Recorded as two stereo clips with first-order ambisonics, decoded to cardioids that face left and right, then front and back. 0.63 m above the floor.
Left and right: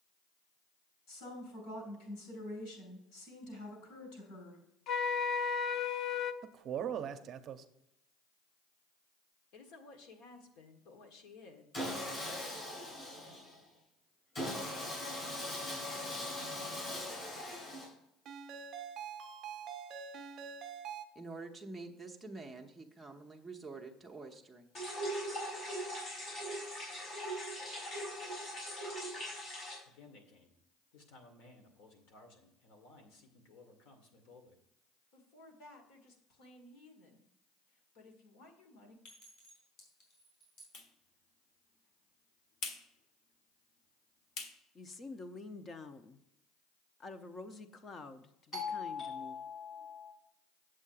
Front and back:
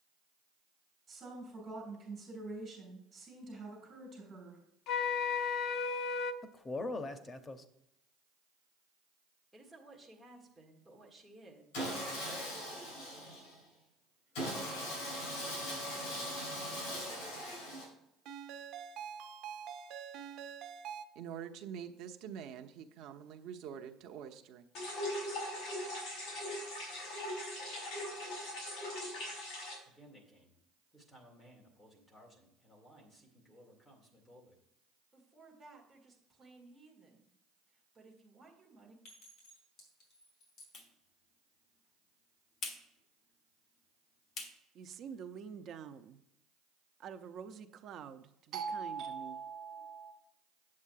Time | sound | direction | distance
1.1 | a woman speaking | 110° left | 5 m
4.9 | a flute | 40° left | 0.7 m
6.4 | a man speaking | 60° right | 0.7 m
9.5 | a woman speaking | 90° left | 1.6 m
11.7 | sawing | 25° left | 5 m
18.2 | a ringtone | 140° right | 1.0 m
21.1 | a woman speaking | 170° right | 0.8 m
24.8 | dripping | 35° left | 4.5 m
29.9 | a man speaking | 75° left | 2 m
35.1 | a woman speaking | 100° left | 2 m
39.0 | a clink | 50° left | 4.5 m
40.7 | a clap | 50° left | 1.5 m
44.8 | a woman speaking | 150° left | 0.6 m
48.5 | a doorbell | 155° left | 1.8 m